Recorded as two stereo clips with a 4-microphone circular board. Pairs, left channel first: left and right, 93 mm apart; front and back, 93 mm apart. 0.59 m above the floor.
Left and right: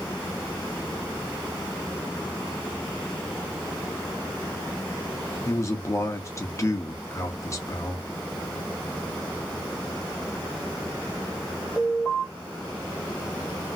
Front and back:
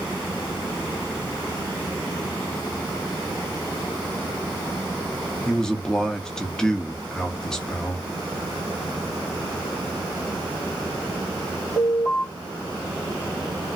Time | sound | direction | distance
5.5 | a man speaking | 80° left | 0.7 m
11.8 | an alarm | 20° left | 2 m